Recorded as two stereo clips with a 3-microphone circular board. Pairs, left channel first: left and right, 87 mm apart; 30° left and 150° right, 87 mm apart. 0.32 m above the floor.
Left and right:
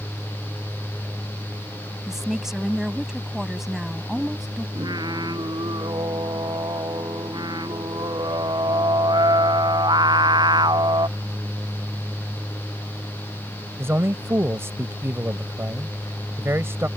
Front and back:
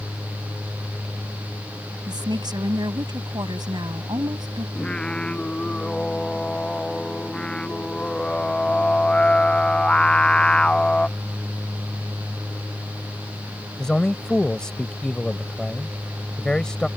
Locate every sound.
2.1 s a woman speaking: 175° right
4.8 s singing: 50° right
13.8 s a man speaking: 50° right